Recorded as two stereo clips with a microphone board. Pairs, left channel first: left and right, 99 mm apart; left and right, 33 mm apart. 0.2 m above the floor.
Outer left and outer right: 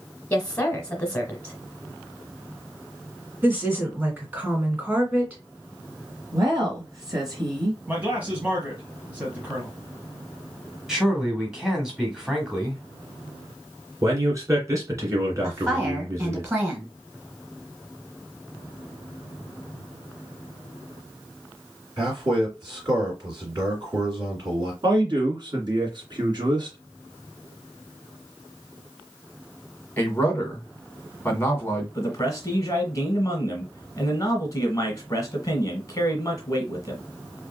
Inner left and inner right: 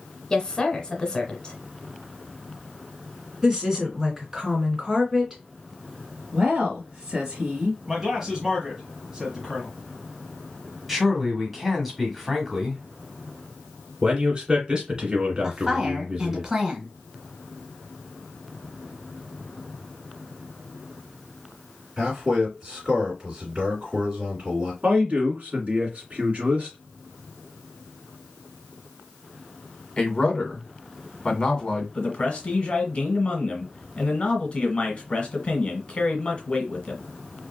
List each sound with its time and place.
0.3 s a woman speaking: 15° left (ahead or behind), 1.0 m
3.4 s a woman speaking: 15° right (ahead or behind), 2 m
6.3 s a woman speaking: 40° right (ahead or behind), 2.5 m
7.9 s a man speaking: 15° right (ahead or behind), 1.2 m
10.9 s a man speaking: 5° right (ahead or behind), 1.8 m
14.0 s a man speaking: 35° right (ahead or behind), 1.7 m
15.4 s a woman speaking: 25° right (ahead or behind), 2 m
22.0 s a man speaking: 45° right (ahead or behind), 2.5 m
24.8 s a man speaking: 50° right (ahead or behind), 2 m
30.0 s a man speaking: 20° left (ahead or behind), 1.9 m
31.9 s a man speaking: 35° left (ahead or behind), 1.6 m